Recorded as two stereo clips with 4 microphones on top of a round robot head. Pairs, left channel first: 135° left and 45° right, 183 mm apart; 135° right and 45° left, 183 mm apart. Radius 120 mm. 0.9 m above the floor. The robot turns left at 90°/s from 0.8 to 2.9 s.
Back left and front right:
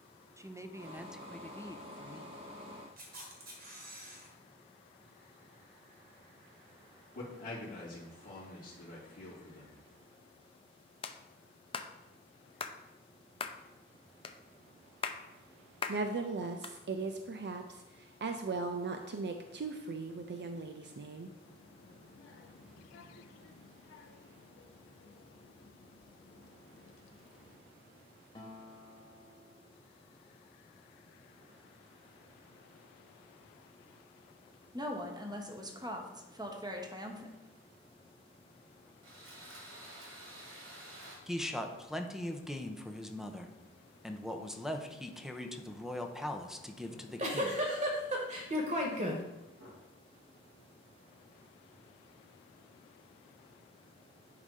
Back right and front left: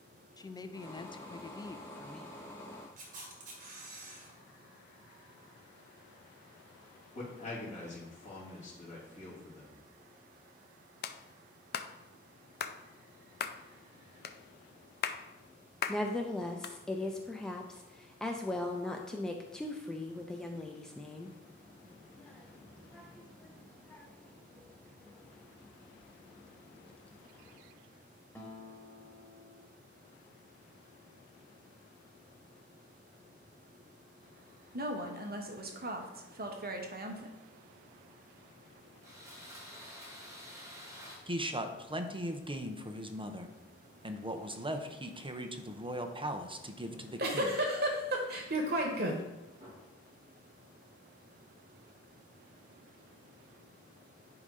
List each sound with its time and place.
0.4 s a woman speaking: 100° right, 0.6 m; by 2.5 s 115° left, 0.6 m
3.0 s a camera shutter: 5° right, 1.5 m
7.2 s a man speaking: 175° left, 2.5 m
11.0 s a clap: 165° right, 0.5 m
15.9 s a woman speaking: 50° right, 0.5 m
21.4 s a child speaking: 140° left, 1.0 m
28.4 s a guitar: 160° left, 0.6 m
34.7 s a woman speaking: 20° left, 1.1 m
39.0 s sawing: 30° right, 1.9 m
41.3 s a man speaking: 40° left, 0.8 m
46.9 s a giggle: 10° left, 1.0 m
49.6 s a gunshot: 20° right, 3.5 m